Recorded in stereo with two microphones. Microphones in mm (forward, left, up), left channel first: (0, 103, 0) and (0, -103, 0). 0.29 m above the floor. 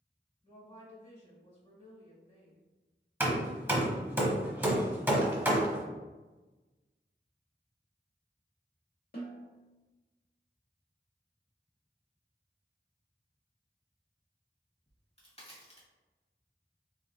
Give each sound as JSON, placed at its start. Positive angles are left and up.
{"t": 0.4, "sound": "a woman speaking", "side_deg": 35, "distance_m": 1.8}
{"t": 3.2, "sound": "hammering", "side_deg": -10, "distance_m": 0.8}
{"t": 9.1, "sound": "a snare drum", "side_deg": 50, "distance_m": 0.9}
{"t": 14.9, "sound": "a crack", "side_deg": 30, "distance_m": 1.2}